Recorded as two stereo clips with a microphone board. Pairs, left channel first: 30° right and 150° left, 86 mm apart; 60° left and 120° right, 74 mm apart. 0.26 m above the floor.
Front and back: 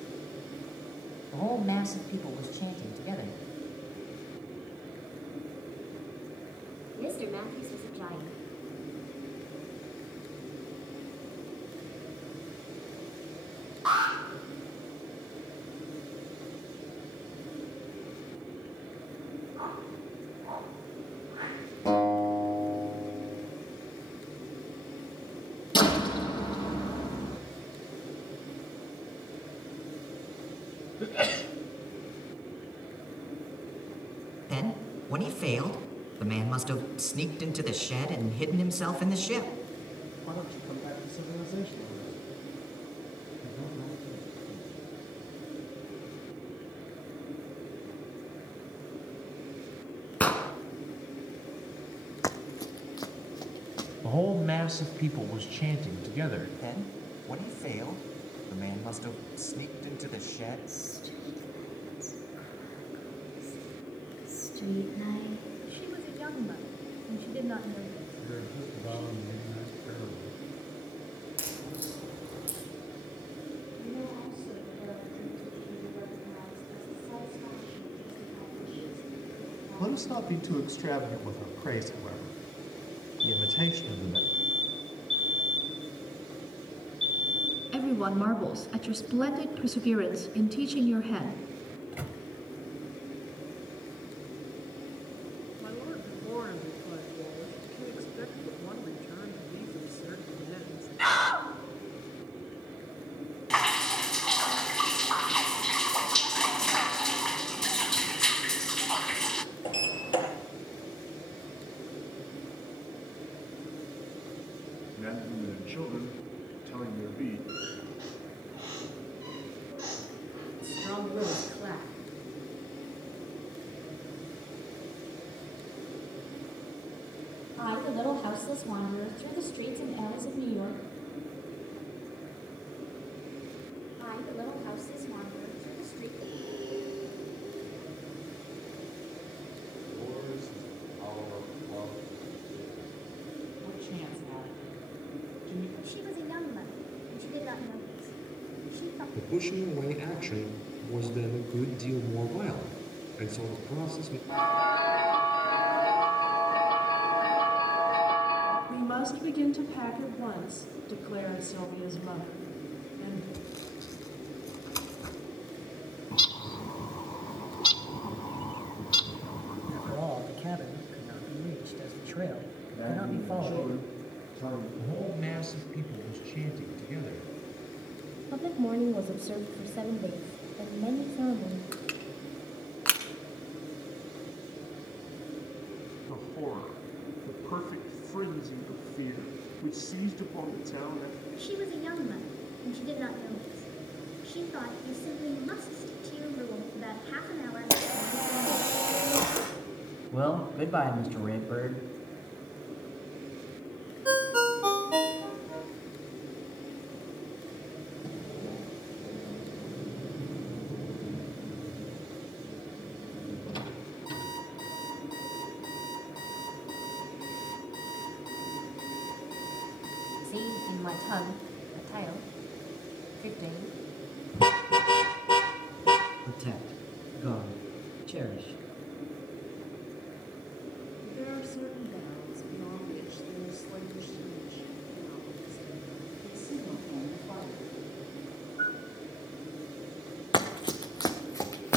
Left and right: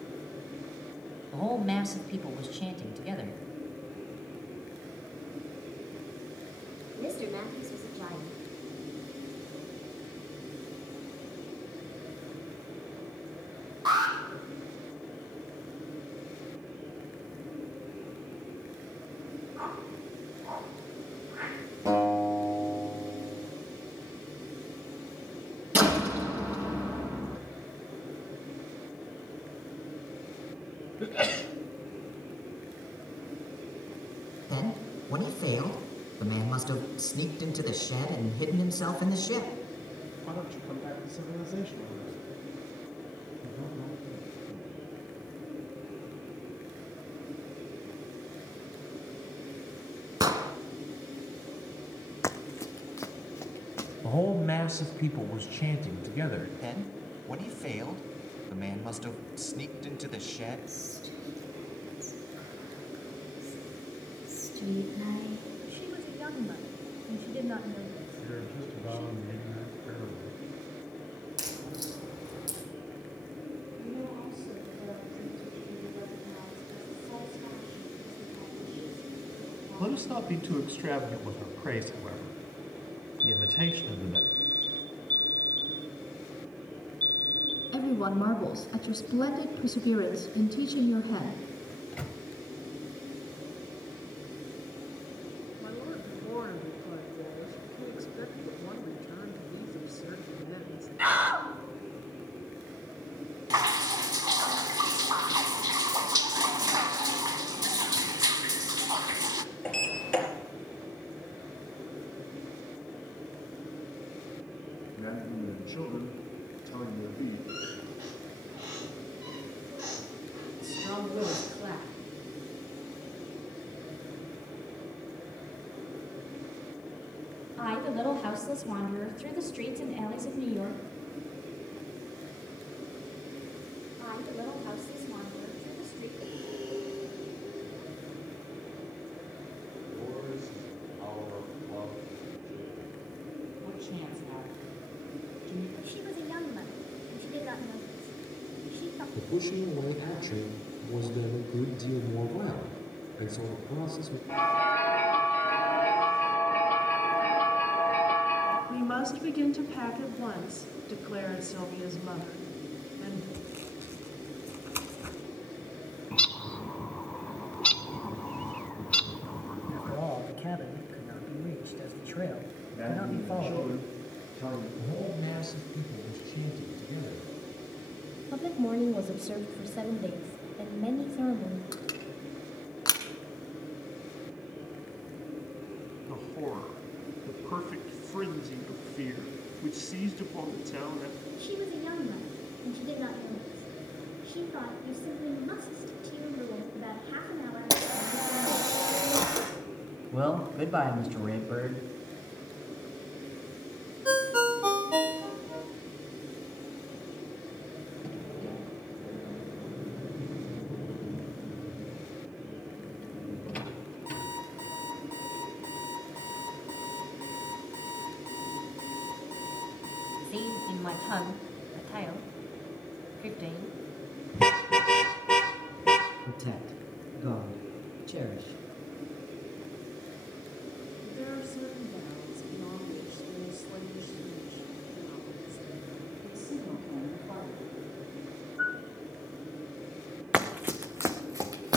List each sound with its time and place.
1.3 s a man speaking: 35° right, 2.0 m
7.0 s a woman speaking: 145° right, 3.5 m
13.8 s an alarm: 130° right, 7 m
19.6 s a whoosh: 175° right, 3.5 m
21.9 s a guitar: 80° right, 6.5 m
25.7 s a door slam: 55° right, 8.5 m
31.0 s a sneeze: 15° left, 1.0 m
34.5 s a man speaking: 60° left, 3 m
40.3 s a man speaking: 50° right, 6.5 m
43.4 s a man speaking: 115° right, 3.5 m
50.2 s an explosion: 100° right, 1.4 m
52.2 s running footsteps: 15° left, 0.6 m; by 53.9 s 5° left, 1.9 m
54.0 s a man speaking: 80° left, 1.2 m
56.6 s a man speaking: 30° right, 1.6 m
60.7 s whispering: 85° right, 5.5 m
65.6 s a woman speaking: 155° right, 1.2 m
68.2 s a man speaking: 25° right, 1.8 m
71.4 s a crack: 145° right, 5 m
73.8 s a woman speaking: 130° right, 9 m
79.8 s a man speaking: 60° right, 1.7 m
83.2 s a fire alarm: 115° right, 7 m
87.7 s a woman speaking: 60° left, 3 m
91.7 s a microwave: 110° left, 1.0 m
95.6 s a woman speaking: 25° left, 2.5 m
101.0 s a scream: 115° right, 1.6 m
103.5 s dripping: 110° right, 0.8 m
109.7 s a sliding door: 20° right, 4.5 m
115.0 s a man speaking: 40° left, 2.5 m
117.5 s a squeak: 155° right, 8 m
120.6 s a woman speaking: 145° right, 4.5 m
127.6 s a woman speaking: 45° right, 5.5 m
134.0 s a woman speaking: 85° right, 4.5 m
136.2 s breathing: straight behind, 3 m
139.9 s a man speaking: 165° right, 6 m
143.6 s a woman speaking: 145° right, 6.5 m
145.8 s a woman speaking: 170° right, 2 m
149.2 s a man speaking: 50° left, 4 m
154.3 s a bell: straight ahead, 3.5 m
158.7 s a woman speaking: 20° right, 3.5 m
163.3 s sawing: 70° right, 1.0 m
166.1 s a bird: 15° right, 0.6 m
169.7 s a man speaking: 100° left, 1.6 m
172.7 s a man speaking: 40° right, 4.5 m
174.8 s a man speaking: 45° left, 4 m
178.3 s a woman speaking: 165° left, 1.2 m
181.7 s crushing: 40° left, 1.5 m
186.1 s a man speaking: 35° right, 2.0 m
191.3 s a woman speaking: 115° right, 4 m
197.7 s a camera shutter: 150° right, 3.5 m
200.1 s a man speaking: 65° right, 1.4 m
204.1 s a ringtone: 165° right, 0.9 m
208.0 s a sliding door: 15° right, 3.5 m
214.1 s an alarm clock: 60° right, 4.5 m
220.2 s a woman speaking: straight behind, 2.0 m
224.3 s a car horn: 20° right, 2.5 m
226.2 s a man speaking: 135° right, 2.5 m
231.0 s a woman speaking: 10° left, 3.5 m
236.2 s a woman speaking: 90° right, 9.5 m
238.6 s a piano: 55° right, 7 m
240.3 s running footsteps: 45° right, 1.5 m; by 241.8 s 90° right, 1.9 m